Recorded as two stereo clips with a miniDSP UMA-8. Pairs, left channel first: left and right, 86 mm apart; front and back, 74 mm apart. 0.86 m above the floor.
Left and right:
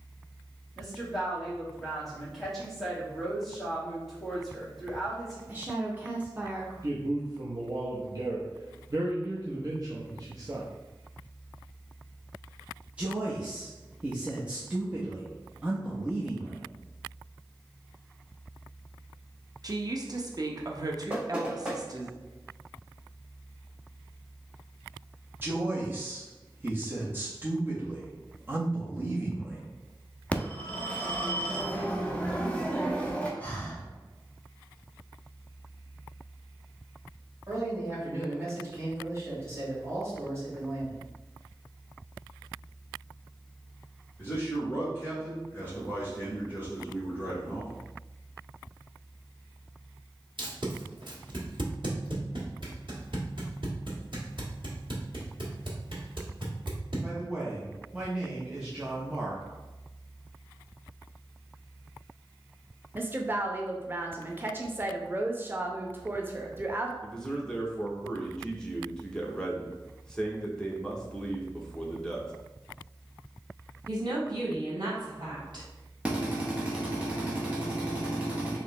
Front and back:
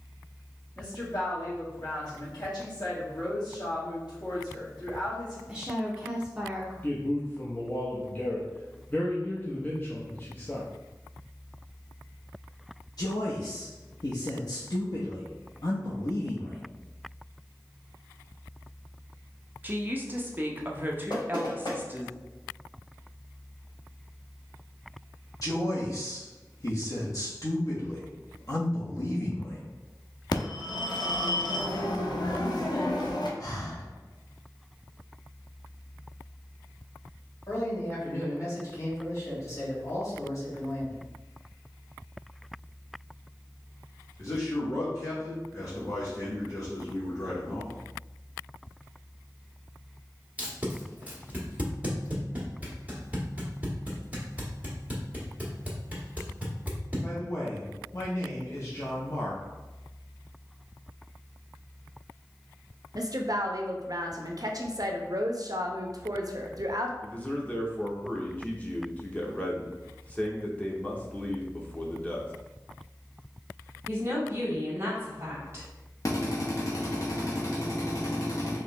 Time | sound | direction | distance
0.8 | a woman speaking | straight ahead | 2 m
5.5 | a woman speaking | 125° right | 0.8 m
6.8 | a man speaking | 55° right | 0.7 m
13.0 | a man speaking | 15° right | 0.7 m
19.6 | a woman speaking | 120° right | 0.7 m
21.1 | knocking | 10° right | 1.4 m
25.4 | a man speaking | 30° right | 1.4 m
30.3 | a phone ringing | 15° left | 0.7 m
33.4 | breathing | 20° left | 1.1 m
37.5 | a man speaking | 35° right | 2 m
44.2 | a man speaking | 25° left | 1.5 m
50.4 | tape being pulled | 110° right | 1.5 m
57.0 | a man speaking | 20° right | 0.8 m
63.0 | a woman speaking | 155° right | 0.6 m
67.0 | a man speaking | 20° left | 0.8 m
73.9 | a woman speaking | 120° right | 1.6 m
76.0 | a drill | 20° right | 1.3 m